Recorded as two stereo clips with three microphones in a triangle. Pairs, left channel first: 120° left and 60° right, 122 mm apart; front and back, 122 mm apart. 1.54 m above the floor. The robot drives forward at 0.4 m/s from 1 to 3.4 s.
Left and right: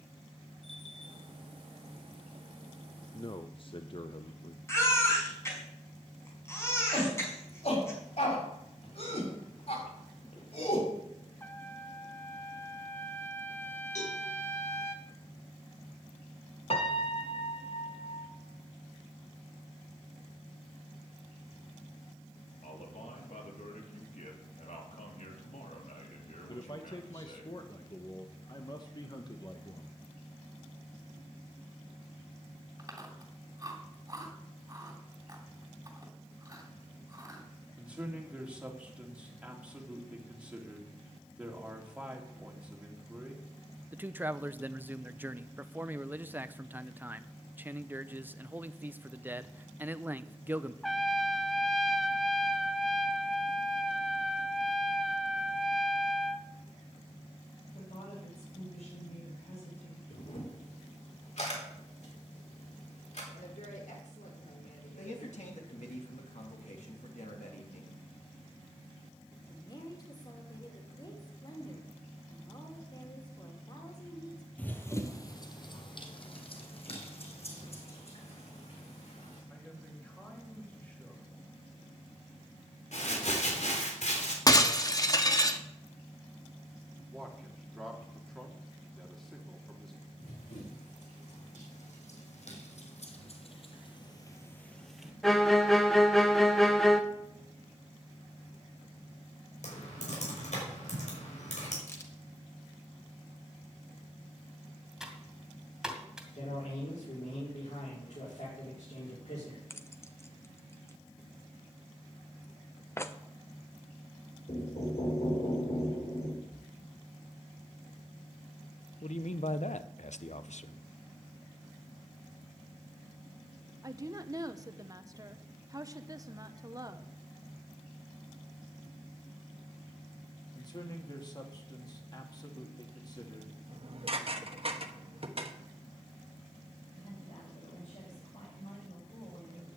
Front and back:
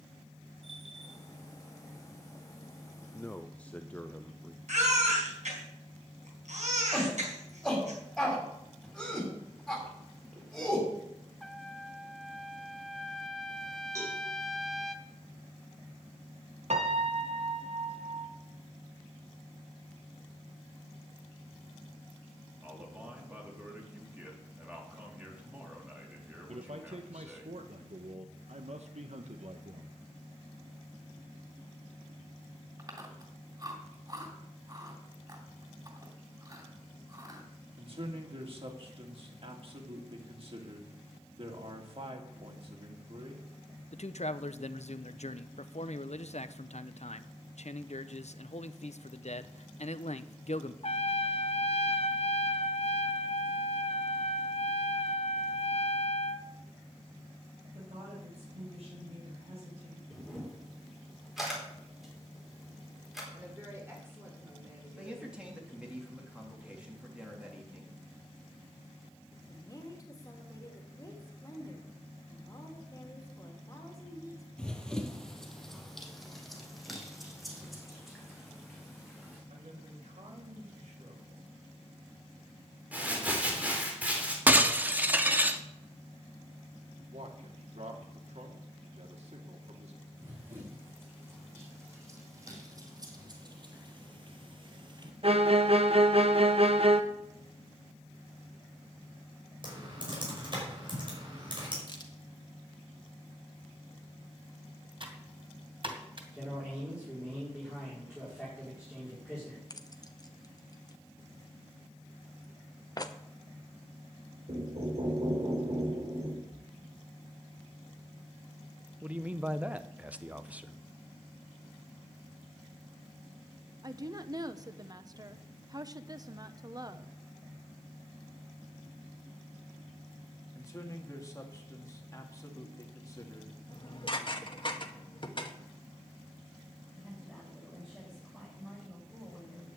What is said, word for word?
No, said Durham. If I take my sport like a wolf, I must be hunted like one. Concerning their substance, absolutely considered, there are five points of inquiry. The two travelers then resumed their journey, performing religious acts from time to time, chanting dirges and holding feasts for the dead, and at length, Gilgamesh. Dropped the trunk, got a signal from his... General Ames remained behind to effect an exchange of prisoners. What do you mean by that? Asked the officer. I do not know, said the master. How should this amount to love? Concerning their substance, absolutely considered.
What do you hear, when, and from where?
0.6 s a bell: 150° left, 4 m
3.1 s a man speaking: 65° left, 0.6 m; by 4.6 s 75° left, 0.6 m
4.7 s a baby crying: 175° right, 4.5 m
6.9 s a shout: 85° left, 6 m
11.4 s a trumpet: 85° left, 1.2 m
13.9 s a cowbell: 115° left, 5.5 m
16.7 s a piano: 155° left, 1.4 m
22.6 s a man speaking: 100° left, 3.5 m
26.5 s a man speaking: 170° left, 1.1 m
32.8 s chewing: 125° right, 3 m
37.8 s a man speaking: 140° right, 3 m
43.9 s a man speaking: 15° left, 0.7 m
50.8 s a trumpet: 30° left, 0.8 m
57.7 s a woman speaking: 145° left, 6 m
60.1 s a camera shutter: 90° left, 4.5 m
63.3 s a woman speaking: 110° left, 5 m
64.9 s a man speaking: 100° left, 3 m
69.5 s a woman speaking: 60° left, 3 m
74.6 s running footsteps: 70° left, 1.6 m; by 79.4 s 90° left, 5.5 m
79.5 s a man speaking: 165° right, 3.5 m
82.9 s crumpling: 105° left, 3 m
84.5 s breaking glass: 120° left, 1.1 m
87.1 s a man speaking: 155° right, 3 m
90.2 s running footsteps: 110° left, 7 m; by 95.1 s 145° right, 2 m
95.2 s a violin: 155° right, 1.1 m
99.6 s typing on a keyboard: 130° left, 5.5 m
101.9 s a crack: 50° left, 2 m
105.0 s typing on a keyboard: 145° right, 2.5 m
106.3 s a man speaking: 95° left, 5.5 m
109.7 s keys jangling: 50° left, 0.8 m
114.5 s knocking: 150° left, 5 m
116.4 s a splash: 155° left, 8.5 m
119.0 s a man speaking: 105° left, 0.8 m
123.8 s a woman speaking: 120° right, 0.9 m
130.6 s a man speaking: 60° left, 2 m
133.7 s dishes clattering: 35° right, 1.2 m
136.9 s a woman speaking: 90° left, 6 m